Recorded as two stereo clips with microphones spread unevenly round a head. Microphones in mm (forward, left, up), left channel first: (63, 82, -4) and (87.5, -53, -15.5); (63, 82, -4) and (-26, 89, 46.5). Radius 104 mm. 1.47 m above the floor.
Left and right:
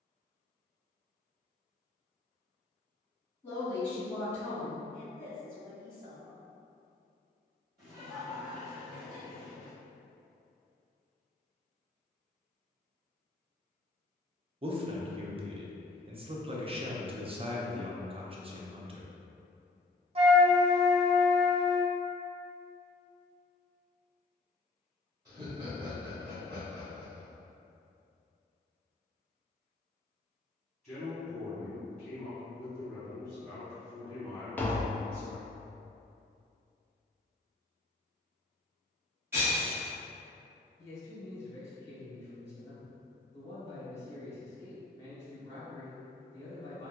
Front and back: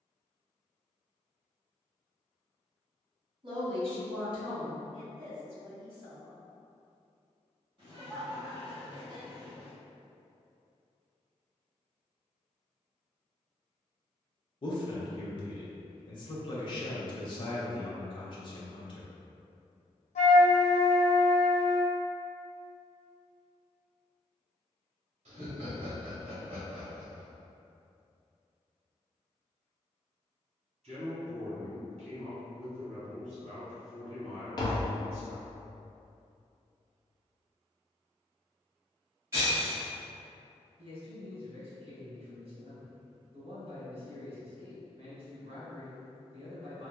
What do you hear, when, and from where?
3.4 s a woman speaking: 175° left, 1.6 m; by 4.8 s 150° right, 1.4 m
4.9 s a woman speaking: 145° right, 2.0 m
7.8 s laughter: 125° right, 1.9 m
14.6 s a man speaking: 30° right, 0.7 m
20.1 s a flute: 40° right, 0.6 m
25.2 s laughter: 155° right, 1.0 m
30.8 s a man speaking: 170° right, 1.7 m
34.6 s tapping: 55° left, 0.5 m
39.3 s breaking glass: 160° right, 1.1 m
40.8 s a man speaking: 175° left, 1.5 m